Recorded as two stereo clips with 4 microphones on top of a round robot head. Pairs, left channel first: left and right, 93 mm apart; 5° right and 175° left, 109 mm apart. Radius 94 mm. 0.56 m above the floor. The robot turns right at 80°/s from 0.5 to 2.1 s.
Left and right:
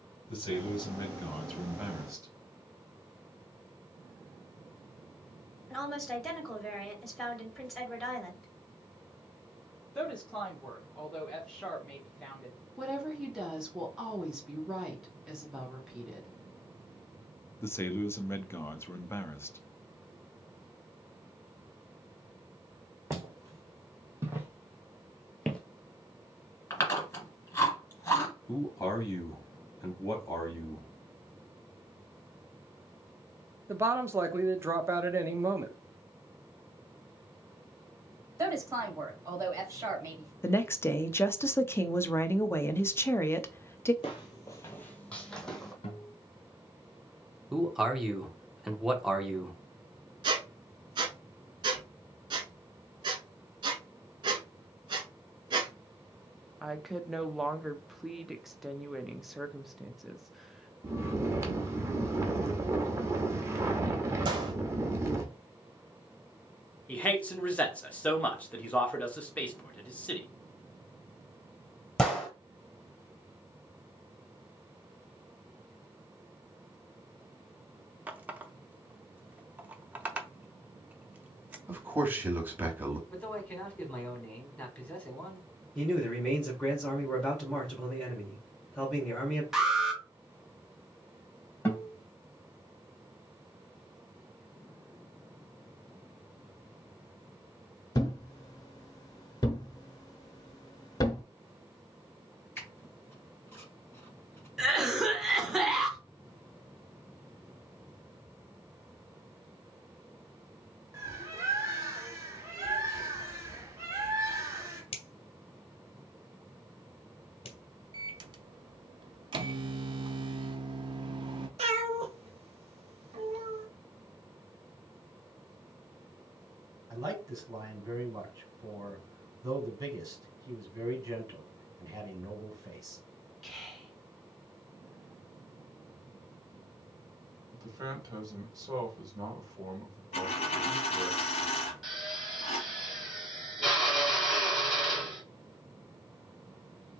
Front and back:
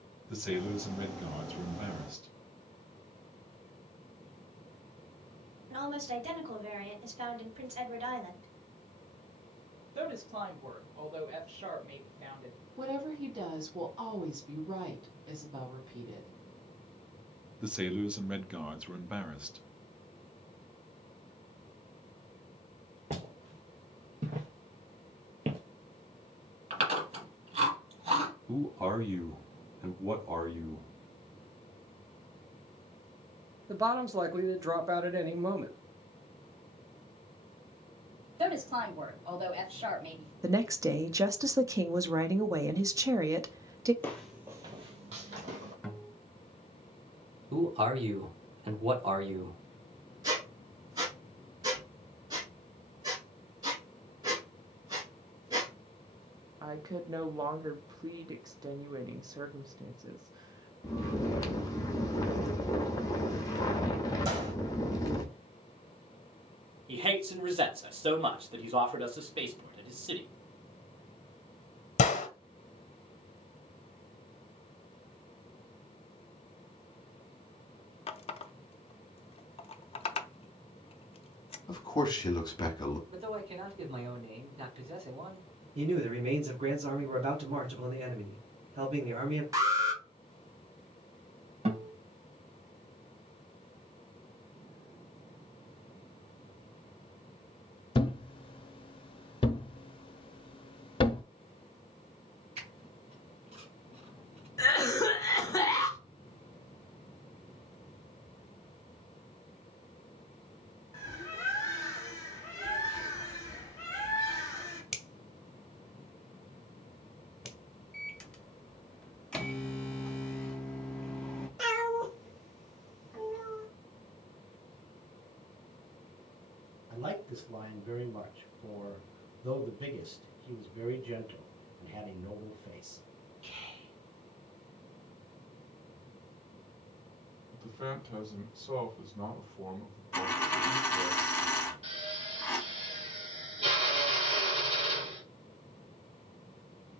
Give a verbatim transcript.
The sailors and Red Guards were embarrassed. An almost identical variant is found in Prince Edward Island. So does Kleinborg, although F sharp may be founded. Whatever he does will always be right, Isabel repeated. The sailors and Red Guards were embarrassed. Who are you, and what are you? The bottom's likely to drop out at any moment. So does Kleinborg, although F sharp may be. The next day, just as the king was riding away in his chariot, Dick... Who are you, and what are you? I could no longer plead extenuating circumstances. He hates and resents us so much that he's offered us a spaceport at his city. Of course she looks back a look. But though I cannot give my own name, not possessing one. He knew the remains of Grant's army were about to march upon the enemy, helping the army of... I liked this line very much, for though the biggest, he was very gentle and had a noble face. The phantasm itself is not a form of the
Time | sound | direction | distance
0.3 | a man speaking | 90° left | 2.5 m
5.7 | a woman speaking | 175° left | 2.5 m
9.9 | a woman speaking | 170° left | 1.3 m
12.8 | a woman speaking | 175° right | 1.4 m
17.6 | a man speaking | 105° left | 0.7 m
23.1 | footsteps | 145° right | 2.5 m
26.7 | chewing | 150° left | 2.0 m
28.5 | a man speaking | 130° left | 1.9 m
33.7 | a woman speaking | 140° right | 0.9 m
38.4 | a woman speaking | 145° right | 2.5 m
40.4 | a woman speaking | 135° left | 0.7 m
44.0 | footsteps | 60° left | 0.6 m
45.8 | a guitar | 85° left | 1.6 m
47.5 | a man speaking | 175° right | 1.3 m
50.2 | a squeak | 120° right | 0.8 m
56.6 | a woman speaking | straight behind | 0.7 m
60.8 | snoring | 45° right | 1.0 m
64.2 | a gunshot | 125° right | 1.8 m
66.9 | a man speaking | 160° left | 1.5 m
72.0 | a gunshot | 5° left | 0.7 m
78.1 | a running tap | 20° right | 0.6 m
81.7 | a man speaking | 30° right | 1.3 m
83.1 | a man speaking | 165° left | 2.5 m
85.8 | a man speaking | 170° left | 1.8 m
89.5 | an alarm | 170° right | 1.6 m
91.7 | a guitar | 155° left | 2 m
98.0 | a thud | 40° left | 0.6 m
102.6 | a squeak | 155° left | 2 m
104.6 | a cough | 10° right | 0.9 m
110.9 | a bird | 50° right | 1.4 m
114.9 | a finger snap | 90° left | 1.5 m
117.9 | a microwave | 85° right | 0.7 m
121.6 | a cat meowing | 95° right | 0.8 m
126.9 | a man speaking | 140° right | 3 m
133.4 | whispering | straight behind | 2 m
137.5 | a man speaking | 135° right | 2 m
140.1 | a dropped coin | 70° left | 1.1 m
141.8 | a drill | straight behind | 2.5 m